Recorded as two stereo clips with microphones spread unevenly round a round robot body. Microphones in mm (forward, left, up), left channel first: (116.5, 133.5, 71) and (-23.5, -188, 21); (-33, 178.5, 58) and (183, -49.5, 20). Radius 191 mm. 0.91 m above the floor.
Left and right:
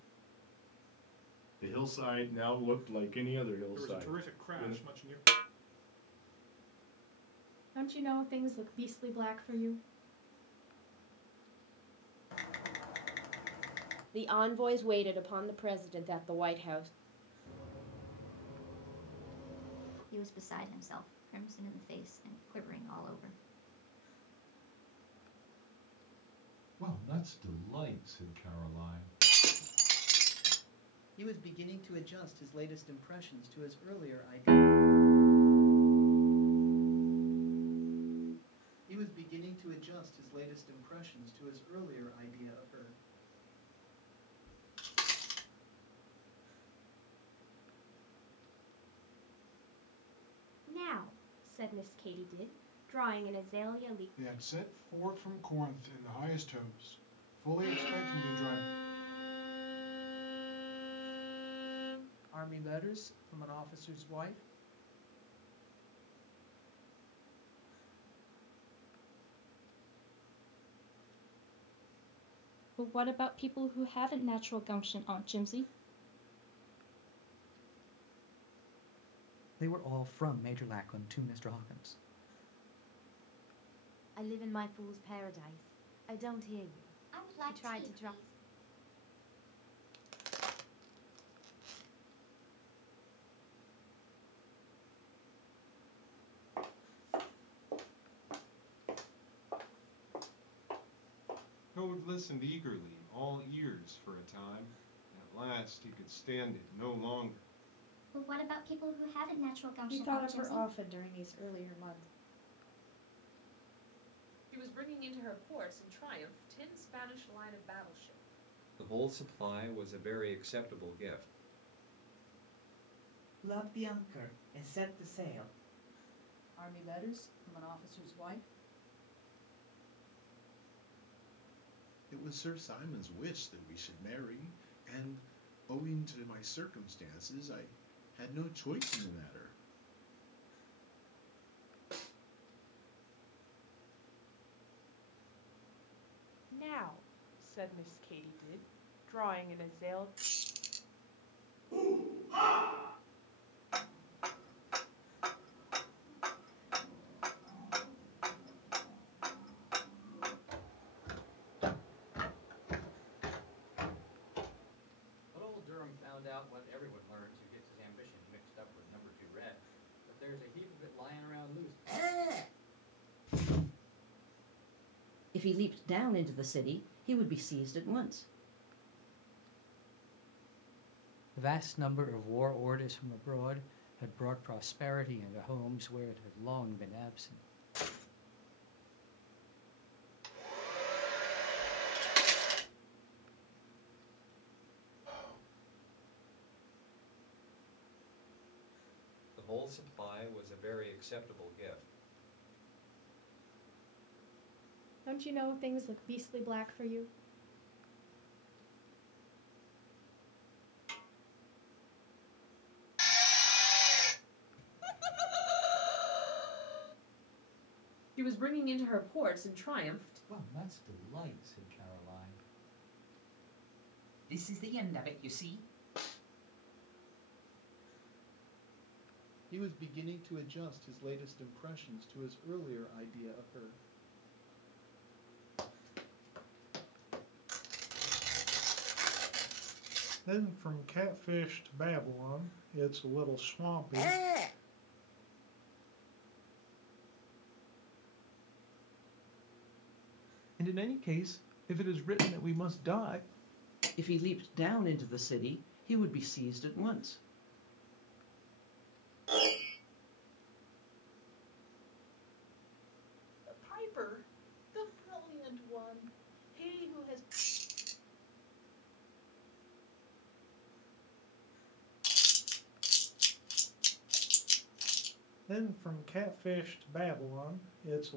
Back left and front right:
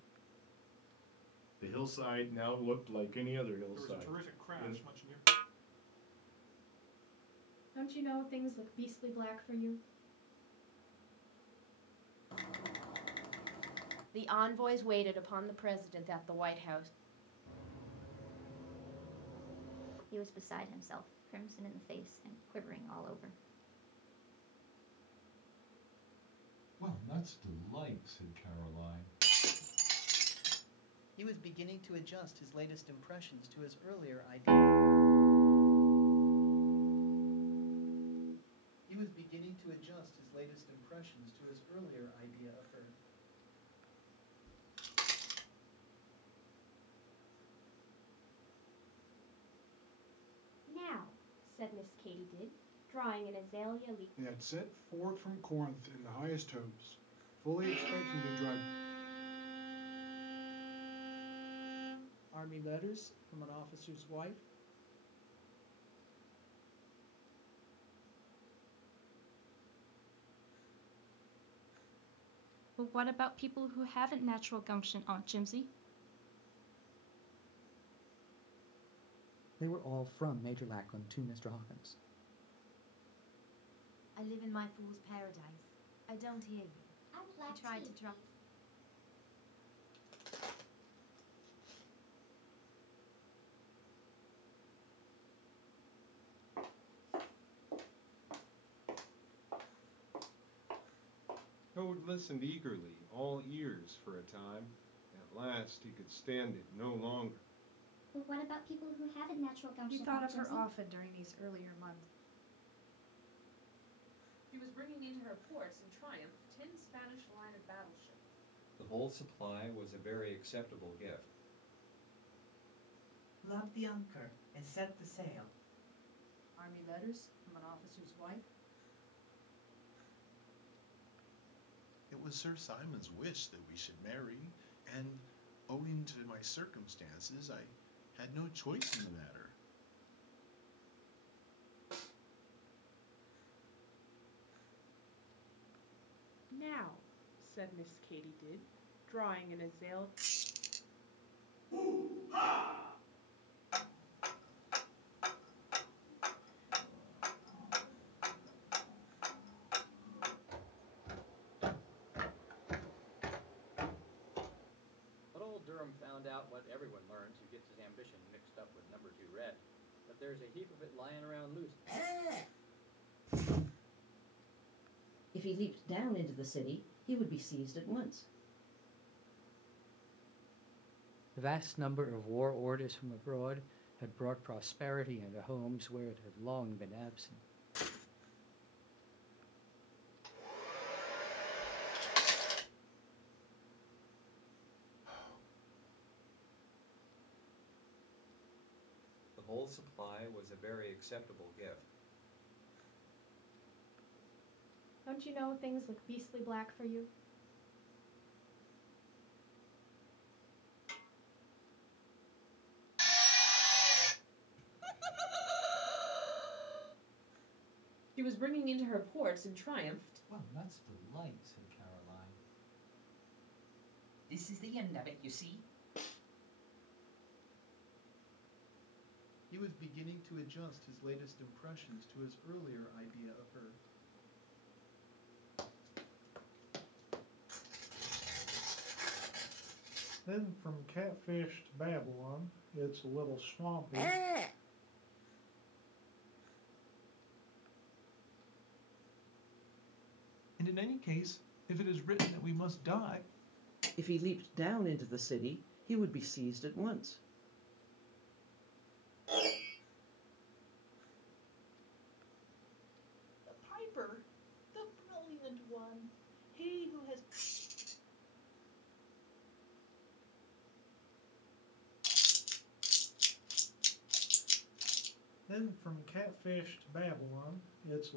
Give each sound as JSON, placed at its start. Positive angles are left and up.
{"t": 1.6, "sound": "a man speaking", "azimuth_deg": 105, "distance_m": 1.2}
{"t": 3.8, "sound": "a man speaking", "azimuth_deg": -65, "distance_m": 0.9}
{"t": 5.3, "sound": "a snare drum", "azimuth_deg": -50, "distance_m": 0.5}
{"t": 7.8, "sound": "a woman speaking", "azimuth_deg": -165, "distance_m": 1.0}
{"t": 12.3, "sound": "typing on a keyboard", "azimuth_deg": 60, "distance_m": 0.8}
{"t": 14.1, "sound": "a woman speaking", "azimuth_deg": -40, "distance_m": 0.9}
{"t": 17.5, "sound": "running footsteps", "azimuth_deg": 135, "distance_m": 1.3}
{"t": 20.1, "sound": "a woman speaking", "azimuth_deg": 30, "distance_m": 1.2}
{"t": 26.8, "sound": "a man speaking", "azimuth_deg": -165, "distance_m": 2.0}
{"t": 29.2, "sound": "breaking glass", "azimuth_deg": -75, "distance_m": 0.6}
{"t": 31.2, "sound": "a man speaking", "azimuth_deg": 130, "distance_m": 0.7}
{"t": 34.5, "sound": "a guitar", "azimuth_deg": -50, "distance_m": 0.9}
{"t": 38.9, "sound": "a man speaking", "azimuth_deg": -170, "distance_m": 2.0}
{"t": 44.5, "sound": "a crack", "azimuth_deg": 10, "distance_m": 1.8}
{"t": 50.7, "sound": "a woman speaking", "azimuth_deg": -150, "distance_m": 0.8}
{"t": 54.2, "sound": "a man speaking", "azimuth_deg": 35, "distance_m": 1.6}
{"t": 57.6, "sound": "a violin", "azimuth_deg": 25, "distance_m": 1.3}
{"t": 62.3, "sound": "a woman speaking", "azimuth_deg": 60, "distance_m": 0.9}
{"t": 72.8, "sound": "a woman speaking", "azimuth_deg": -15, "distance_m": 0.6}
{"t": 79.6, "sound": "a man speaking", "azimuth_deg": 55, "distance_m": 0.6}
{"t": 84.2, "sound": "a woman speaking", "azimuth_deg": 165, "distance_m": 0.6}
{"t": 87.1, "sound": "a woman speaking", "azimuth_deg": -120, "distance_m": 1.7}
{"t": 89.9, "sound": "a crack", "azimuth_deg": -145, "distance_m": 0.6}
{"t": 96.6, "sound": "footsteps", "azimuth_deg": -110, "distance_m": 1.6}
{"t": 101.8, "sound": "a man speaking", "azimuth_deg": 35, "distance_m": 1.1}
{"t": 108.1, "sound": "a woman speaking", "azimuth_deg": -150, "distance_m": 1.6}
{"t": 109.9, "sound": "a woman speaking", "azimuth_deg": -10, "distance_m": 1.1}
{"t": 114.5, "sound": "a woman speaking", "azimuth_deg": -125, "distance_m": 1.8}
{"t": 118.8, "sound": "a man speaking", "azimuth_deg": -160, "distance_m": 1.0}
{"t": 123.4, "sound": "a man speaking", "azimuth_deg": 175, "distance_m": 1.5}
{"t": 126.6, "sound": "a woman speaking", "azimuth_deg": -15, "distance_m": 1.8}
{"t": 132.1, "sound": "a man speaking", "azimuth_deg": 135, "distance_m": 0.8}
{"t": 138.8, "sound": "a camera shutter", "azimuth_deg": 40, "distance_m": 2.0}
{"t": 141.9, "sound": "a snare drum", "azimuth_deg": -50, "distance_m": 0.7}
{"t": 146.5, "sound": "a woman speaking", "azimuth_deg": 75, "distance_m": 0.9}
{"t": 150.2, "sound": "a squeak", "azimuth_deg": -40, "distance_m": 0.6}
{"t": 151.7, "sound": "a shout", "azimuth_deg": 180, "distance_m": 2.0}
{"t": 153.7, "sound": "ticking", "azimuth_deg": 155, "distance_m": 0.8}
{"t": 160.5, "sound": "footsteps", "azimuth_deg": -110, "distance_m": 1.0}
{"t": 165.3, "sound": "a man speaking", "azimuth_deg": 40, "distance_m": 1.8}
{"t": 171.8, "sound": "a squeak", "azimuth_deg": -165, "distance_m": 1.5}
{"t": 173.3, "sound": "a thud", "azimuth_deg": 40, "distance_m": 0.7}
{"t": 175.3, "sound": "a woman speaking", "azimuth_deg": -150, "distance_m": 0.5}
{"t": 181.4, "sound": "a man speaking", "azimuth_deg": 35, "distance_m": 0.6}
{"t": 187.8, "sound": "a gunshot", "azimuth_deg": 85, "distance_m": 0.5}
{"t": 190.2, "sound": "a hair dryer", "azimuth_deg": -140, "distance_m": 1.4}
{"t": 191.6, "sound": "a crack", "azimuth_deg": 180, "distance_m": 1.3}
{"t": 195.1, "sound": "whispering", "azimuth_deg": 175, "distance_m": 1.9}
{"t": 199.4, "sound": "a man speaking", "azimuth_deg": 50, "distance_m": 1.7}
{"t": 205.1, "sound": "a woman speaking", "azimuth_deg": -130, "distance_m": 0.6}
{"t": 210.9, "sound": "a snare drum", "azimuth_deg": 175, "distance_m": 2.5}
{"t": 213.0, "sound": "a drill", "azimuth_deg": 60, "distance_m": 1.4}
{"t": 214.6, "sound": "laughter", "azimuth_deg": 40, "distance_m": 0.5}
{"t": 218.2, "sound": "a woman speaking", "azimuth_deg": 20, "distance_m": 1.4}
{"t": 220.3, "sound": "a man speaking", "azimuth_deg": 180, "distance_m": 2.5}
{"t": 224.3, "sound": "a man speaking", "azimuth_deg": -75, "distance_m": 1.1}
{"t": 226.0, "sound": "a snare drum", "azimuth_deg": 60, "distance_m": 0.7}
{"t": 229.5, "sound": "a man speaking", "azimuth_deg": 180, "distance_m": 0.7}
{"t": 235.6, "sound": "running footsteps", "azimuth_deg": 135, "distance_m": 0.9}
{"t": 237.5, "sound": "tearing paper", "azimuth_deg": -135, "distance_m": 0.9}
{"t": 240.3, "sound": "a man speaking", "azimuth_deg": -125, "distance_m": 0.9}
{"t": 243.9, "sound": "a squeak", "azimuth_deg": 45, "distance_m": 0.6}
{"t": 250.6, "sound": "a man speaking", "azimuth_deg": 165, "distance_m": 0.6}
{"t": 252.2, "sound": "chopping", "azimuth_deg": -175, "distance_m": 1.7}
{"t": 254.0, "sound": "a woman speaking", "azimuth_deg": 30, "distance_m": 0.7}
{"t": 259.3, "sound": "a piano", "azimuth_deg": -90, "distance_m": 1.2}
{"t": 263.5, "sound": "a woman speaking", "azimuth_deg": 60, "distance_m": 1.5}
{"t": 267.3, "sound": "a squeak", "azimuth_deg": -145, "distance_m": 1.1}
{"t": 272.0, "sound": "chewing", "azimuth_deg": 105, "distance_m": 1.0}
{"t": 275.5, "sound": "a man speaking", "azimuth_deg": 165, "distance_m": 1.0}